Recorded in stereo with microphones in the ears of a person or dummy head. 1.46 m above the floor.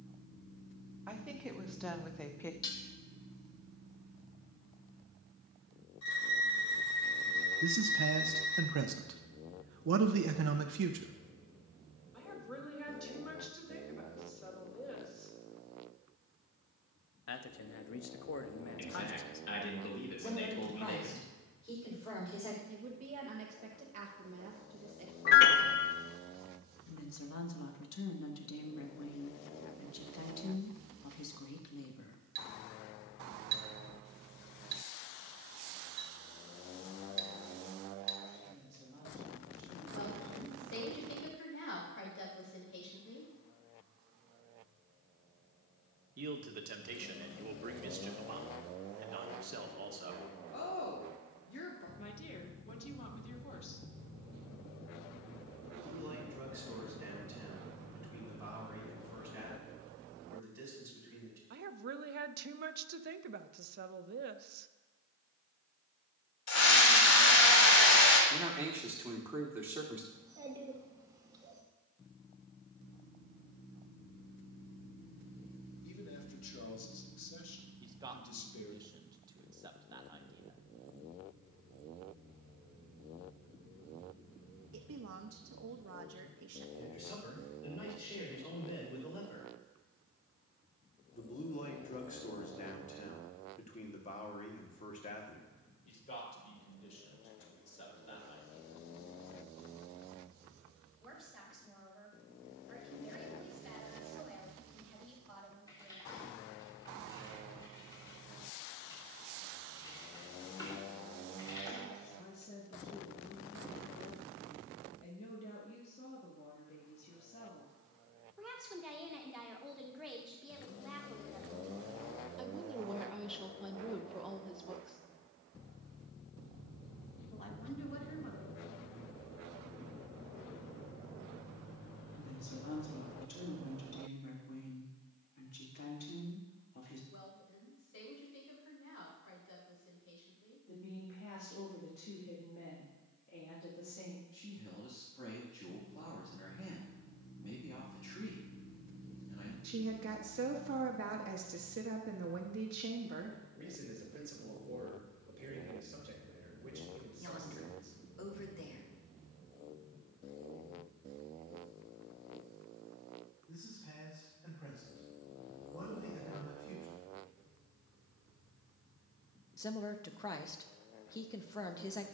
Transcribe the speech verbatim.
I think it was done with a pick. This is past and present. What of the economic future? I have really had too much to think about to settle this. Atherton had reached a chord in the man's consciousness. Exactly. I didn't believe it when When they ready for told me they Christ, couldn't. he confirmed his head. It would be an unexpected aftermath to this exploit. And then Sir Launcelot returned unto Dame Bragwaine that wretched titan of his great labour. So, say what you think of her now, cried Douglas impatiently. Yield to the temptation, and you will bring mischief upon her, and on yourself also. Oh, you're Bar- My dear, what do you want with your horse? Do we like drugstores downtown, between the Bowery and First Avenue, or the distance between the two? I have really had too much to think about to settle this. You're not anxious to improve their circumstances. I do. Even after Charles's succession, He's gotten he despaired. conditioned to accept that idea. It belonged to old Roger, a shepherd. After supper, the knight shared his own bed with the leper. The blue light drugstores downtown, between the Bowery and First Avenue. He's got to be conditioned to accept that idea. Work stocks, moreover, are invariably spat on soil in heavy autumn rain. I sent the wheel one night before, and no doubt you saw the water ladies yourself. Perhaps when Diana and I are old and gray, we should be able to laugh over them. I wonder where I shall find room for all his books. Well, I wonder what her mother will think. And then Sir Launcelot returned unto Dame Bragwaine, and she thanked him of his. Well then, say what you think of her now, cried Douglas impatiently. The being passed over the two hidden men, and at the same. She held a spray of jeweled flowers in her hand, maybe off a tree. And I. She had got so far about as to sit up in the windy chamber. Reason is a principle of order, appearing in a subject matter, which in some Yellowstone, traits. Over there. This is past and present. What of the economic future? Similar to Christ, he confirmed his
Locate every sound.
1.1 s a woman speaking: 10° right (ahead or behind), 1.3 m; by 2.5 s 10° left (ahead or behind), 0.5 m
2.6 s dishes clattering: 25° left (ahead or behind), 1.4 m
6.0 s a violin: 75° left (ahead or behind), 3 m
7.6 s a man speaking: 65° right (ahead or behind), 0.6 m
12.1 s a woman speaking: 5° left (ahead or behind), 3 m
17.3 s a man speaking: 75° left (ahead or behind), 0.8 m
18.8 s a man speaking: 60° left (ahead or behind), 2.5 m
20.2 s a woman speaking: 30° left (ahead or behind), 4 m
22.7 s a woman speaking: 40° right (ahead or behind), 0.9 m
25.2 s a piano: 60° left (ahead or behind), 0.6 m
26.9 s a woman speaking: 75° left (ahead or behind), 1.4 m
32.4 s a clink: 50° right (ahead or behind), 1.8 m
38.4 s a woman speaking: 10° right (ahead or behind), 3.5 m
39.9 s a woman speaking: 65° left (ahead or behind), 3.5 m
46.2 s a man speaking: 50° right (ahead or behind), 0.9 m
50.5 s a woman speaking: 60° left (ahead or behind), 1.4 m
52.0 s a woman speaking: 40° left (ahead or behind), 1.6 m
55.6 s a man speaking: 10° right (ahead or behind), 5 m
61.5 s a woman speaking: 50° right (ahead or behind), 0.7 m
66.5 s a scream: 85° left, 3.5 m
68.3 s a man speaking: 10° right (ahead or behind), 1.4 m
70.1 s a child speaking: 20° right (ahead or behind), 2.5 m
75.8 s a man speaking: 80° left, 1.8 m
77.8 s a man speaking: 20° right (ahead or behind), 1.1 m
84.7 s a woman speaking: 75° right (ahead or behind), 0.7 m
86.8 s a man speaking: 30° left (ahead or behind), 4 m
91.1 s a man speaking: 40° left (ahead or behind), 1.4 m
95.8 s a man speaking: 45° left (ahead or behind), 4 m
101.0 s a woman speaking: centre (ahead or behind), 3 m
105.7 s typing on a keyboard: 15° left (ahead or behind), 2.5 m
112.0 s a woman speaking: 40° left (ahead or behind), 1.7 m
118.4 s a woman speaking: 5° right (ahead or behind), 1.6 m
122.4 s a woman speaking: centre (ahead or behind), 0.7 m
127.3 s a woman speaking: 40° left (ahead or behind), 1.9 m
132.1 s a woman speaking: 55° left (ahead or behind), 2.5 m
137.1 s a woman speaking: 80° left, 3.5 m
140.7 s a woman speaking: 55° left (ahead or behind), 2.5 m
144.3 s a man speaking: 25° left (ahead or behind), 2 m
149.6 s a woman speaking: 55° right (ahead or behind), 1.1 m
153.5 s a man speaking: 40° right (ahead or behind), 2.5 m
157.0 s a woman speaking: 75° left (ahead or behind), 2.5 m
163.5 s a man speaking: 20° left (ahead or behind), 3 m
169.6 s a woman speaking: 20° left (ahead or behind), 0.9 m